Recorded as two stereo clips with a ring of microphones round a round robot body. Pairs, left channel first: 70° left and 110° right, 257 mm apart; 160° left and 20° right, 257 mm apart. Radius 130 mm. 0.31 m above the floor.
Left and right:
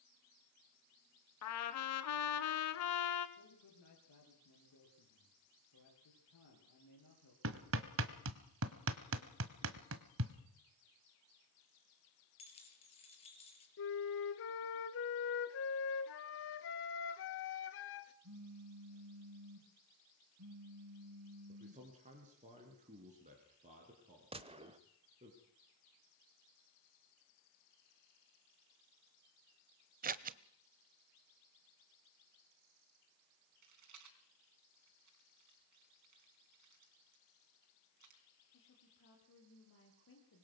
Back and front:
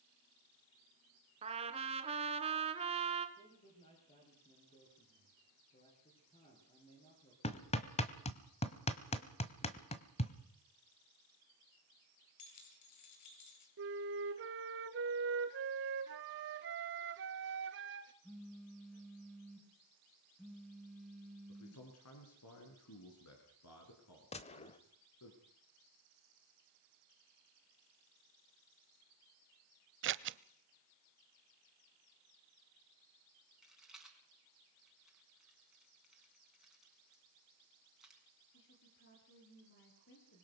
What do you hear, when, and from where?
1.4 s a trumpet: 45° left, 1.7 m
3.4 s a man speaking: 90° left, 8.5 m
7.4 s hammering: 140° right, 1.4 m
12.4 s keys jangling: 135° left, 5 m
13.8 s a flute: 25° left, 1.2 m
18.2 s a phone buzzing: 115° right, 4 m
21.5 s a man speaking: 175° right, 3.5 m
24.3 s a gunshot: 160° right, 1.0 m
30.0 s scissors: 60° right, 0.8 m
33.6 s a rattle: 110° right, 3.5 m
38.5 s a woman speaking: 110° left, 6.5 m